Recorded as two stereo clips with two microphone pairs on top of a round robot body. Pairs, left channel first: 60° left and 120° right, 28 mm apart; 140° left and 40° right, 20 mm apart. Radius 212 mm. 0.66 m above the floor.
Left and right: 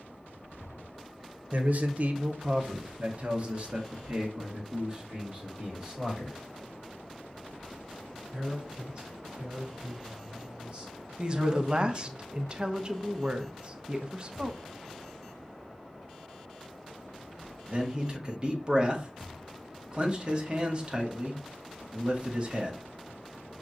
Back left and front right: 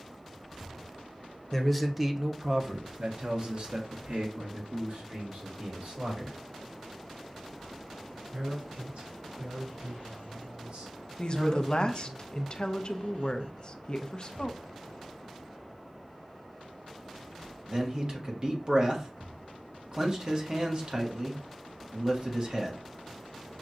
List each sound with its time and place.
1.5 s a man speaking: 135° right, 1.0 m; by 6.4 s 55° right, 3 m
8.3 s a man speaking: 65° right, 2.5 m
11.2 s a woman speaking: 175° right, 0.8 m
17.7 s a man speaking: 70° right, 1.5 m